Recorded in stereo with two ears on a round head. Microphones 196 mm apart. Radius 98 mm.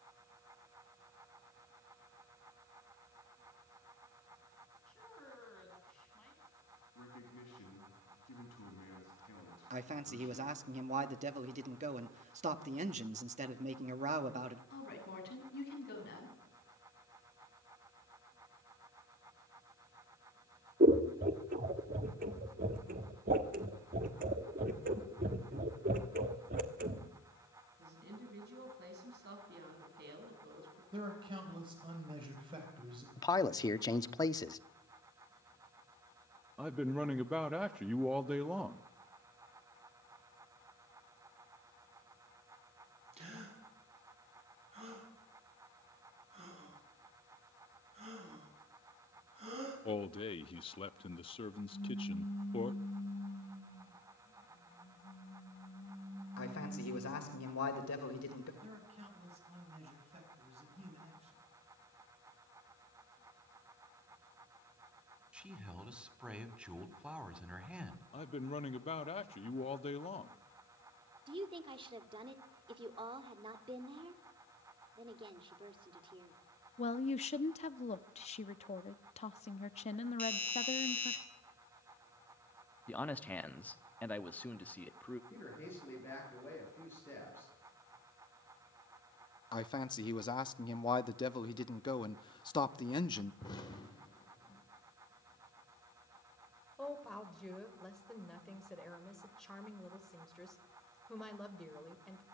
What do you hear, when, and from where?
4.9 s a woman speaking: 5° left (ahead or behind), 4 m
7.0 s a man speaking: 80° left, 4.5 m
9.7 s a man speaking: 35° right (ahead or behind), 1.2 m
14.7 s a woman speaking: 50° left (ahead or behind), 6.5 m
20.8 s scissors: 40° right (ahead or behind), 1.5 m
27.8 s a woman speaking: 50° right (ahead or behind), 6.5 m
30.9 s a man speaking: 25° right (ahead or behind), 3.5 m
33.2 s a man speaking: 15° left (ahead or behind), 0.8 m
36.6 s a man speaking: 5° right (ahead or behind), 0.6 m
43.1 s a gasp: 30° right (ahead or behind), 6.5 m
49.9 s a man speaking: 25° left (ahead or behind), 0.6 m
51.7 s a pop: 30° left (ahead or behind), 1.4 m
56.4 s a man speaking: 75° left (ahead or behind), 2.5 m
58.6 s a man speaking: 30° right (ahead or behind), 5.5 m
65.3 s a man speaking: 5° right (ahead or behind), 1.9 m
68.1 s a man speaking: 30° left (ahead or behind), 0.9 m
71.3 s a woman speaking: 25° right (ahead or behind), 1.8 m
76.8 s a woman speaking: 30° left (ahead or behind), 0.7 m
80.2 s a doorbell: 5° left (ahead or behind), 3.5 m
82.9 s a man speaking: 5° left (ahead or behind), 0.8 m
85.3 s a man speaking: 10° left (ahead or behind), 9 m
89.5 s a man speaking: 20° left (ahead or behind), 0.7 m
93.4 s an explosion: 20° left (ahead or behind), 2.5 m
96.8 s a woman speaking: centre (ahead or behind), 2.5 m